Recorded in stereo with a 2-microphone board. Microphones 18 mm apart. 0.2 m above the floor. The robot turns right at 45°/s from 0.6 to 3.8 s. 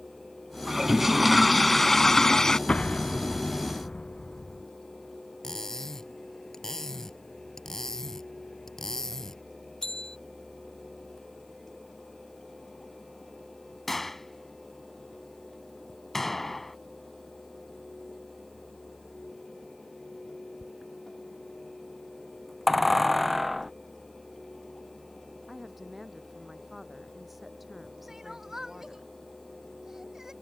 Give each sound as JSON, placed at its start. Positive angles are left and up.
{"t": 0.7, "sound": "a toilet flushing", "azimuth_deg": -35}
{"t": 2.7, "sound": "an explosion", "azimuth_deg": 65}
{"t": 5.4, "sound": "cutlery clinking", "side_deg": 30}
{"t": 9.8, "sound": "a bell", "side_deg": 40}
{"t": 13.9, "sound": "a gunshot", "side_deg": 15}
{"t": 20.6, "sound": "a squeak", "side_deg": -5}
{"t": 25.5, "sound": "a woman speaking", "side_deg": -5}
{"t": 28.1, "sound": "crying", "side_deg": -30}